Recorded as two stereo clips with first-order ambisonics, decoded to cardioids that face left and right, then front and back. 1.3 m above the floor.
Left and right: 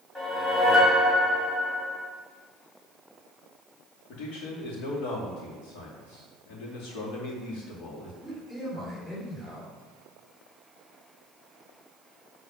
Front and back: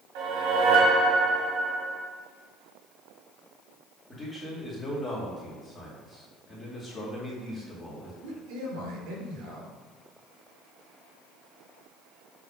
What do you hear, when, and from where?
0.1 s a whoosh: 170° left, 2.5 m
4.1 s a man speaking: 80° left, 2.5 m
8.2 s a man speaking: 175° left, 4 m